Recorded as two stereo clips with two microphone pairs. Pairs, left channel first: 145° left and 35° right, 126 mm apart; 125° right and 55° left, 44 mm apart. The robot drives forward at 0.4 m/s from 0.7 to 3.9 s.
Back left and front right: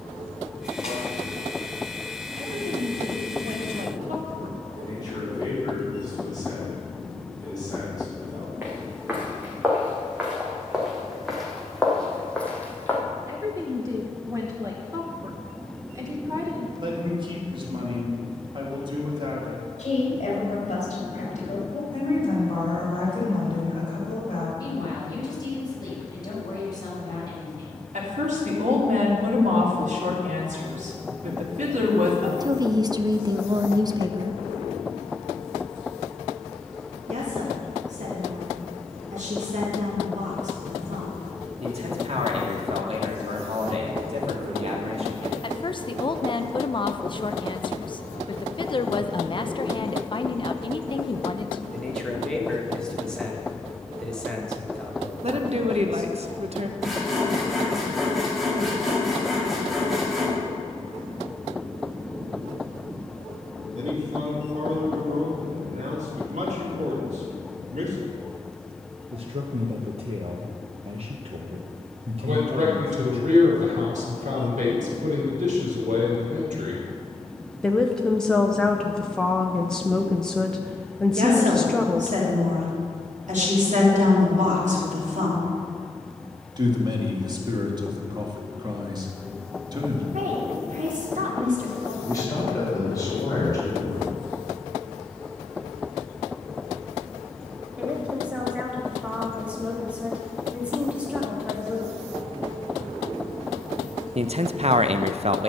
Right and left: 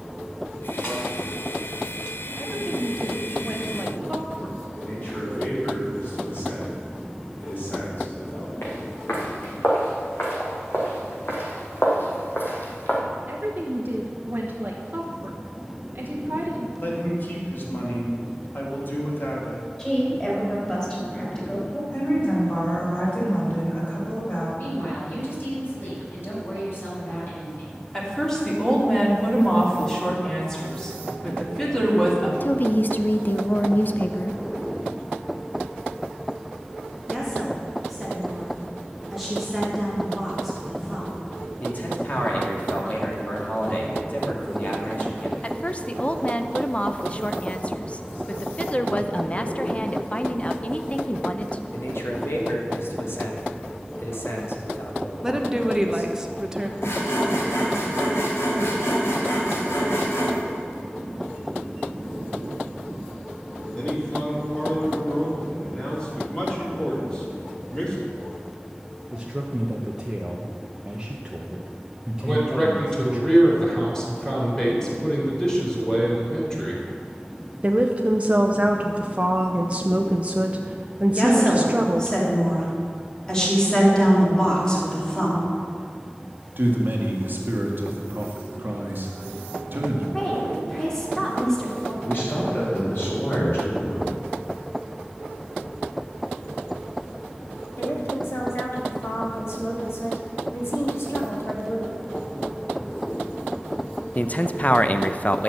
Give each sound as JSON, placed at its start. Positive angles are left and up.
{"t": 0.8, "sound": "a snare drum", "azimuth_deg": 160, "distance_m": 2.5}
{"t": 2.4, "sound": "a woman speaking", "azimuth_deg": -25, "distance_m": 2.5}
{"t": 4.8, "sound": "a man speaking", "azimuth_deg": -160, "distance_m": 4.5}
{"t": 8.6, "sound": "footsteps", "azimuth_deg": -110, "distance_m": 3.5}
{"t": 13.3, "sound": "a woman speaking", "azimuth_deg": 20, "distance_m": 1.3}
{"t": 16.8, "sound": "a man speaking", "azimuth_deg": -85, "distance_m": 2.5}
{"t": 19.8, "sound": "a woman speaking", "azimuth_deg": 170, "distance_m": 4.0}
{"t": 21.9, "sound": "a woman speaking", "azimuth_deg": -170, "distance_m": 4.5}
{"t": 24.6, "sound": "a woman speaking", "azimuth_deg": -160, "distance_m": 4.5}
{"t": 27.9, "sound": "a woman speaking", "azimuth_deg": -45, "distance_m": 3.0}
{"t": 32.4, "sound": "a woman speaking", "azimuth_deg": -85, "distance_m": 0.6}
{"t": 37.1, "sound": "a woman speaking", "azimuth_deg": -30, "distance_m": 1.8}
{"t": 41.6, "sound": "a man speaking", "azimuth_deg": -70, "distance_m": 2.5}
{"t": 45.4, "sound": "a woman speaking", "azimuth_deg": 180, "distance_m": 0.6}
{"t": 51.7, "sound": "a man speaking", "azimuth_deg": -135, "distance_m": 1.7}
{"t": 55.2, "sound": "a woman speaking", "azimuth_deg": -15, "distance_m": 1.1}
{"t": 56.8, "sound": "sawing", "azimuth_deg": -125, "distance_m": 2.5}
{"t": 63.7, "sound": "a man speaking", "azimuth_deg": -55, "distance_m": 3.5}
{"t": 69.1, "sound": "a man speaking", "azimuth_deg": -10, "distance_m": 0.8}
{"t": 72.2, "sound": "a man speaking", "azimuth_deg": -50, "distance_m": 3.5}
{"t": 77.6, "sound": "a woman speaking", "azimuth_deg": 60, "distance_m": 0.7}
{"t": 81.1, "sound": "a woman speaking", "azimuth_deg": -45, "distance_m": 3.0}
{"t": 86.6, "sound": "a man speaking", "azimuth_deg": 20, "distance_m": 1.9}
{"t": 90.1, "sound": "a woman speaking", "azimuth_deg": -45, "distance_m": 3.0}
{"t": 92.0, "sound": "a man speaking", "azimuth_deg": -155, "distance_m": 4.5}
{"t": 97.8, "sound": "a woman speaking", "azimuth_deg": -115, "distance_m": 2.5}
{"t": 104.2, "sound": "a man speaking", "azimuth_deg": -65, "distance_m": 0.5}